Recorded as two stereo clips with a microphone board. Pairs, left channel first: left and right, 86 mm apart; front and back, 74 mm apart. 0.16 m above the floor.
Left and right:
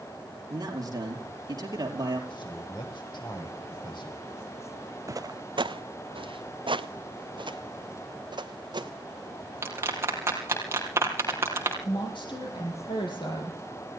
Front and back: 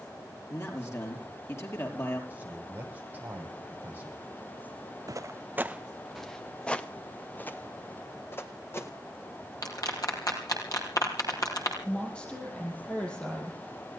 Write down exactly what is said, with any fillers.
When that was done, he took it up by a... So let's try it. Let's see. Monster and Parasite.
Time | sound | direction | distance
0.5 | a man speaking | 50° right | 3.5 m
2.3 | a man speaking | 115° left | 8.5 m
5.1 | footsteps | 140° right | 0.5 m
9.6 | a clap | 30° right | 3.5 m
11.8 | a woman speaking | 75° left | 4 m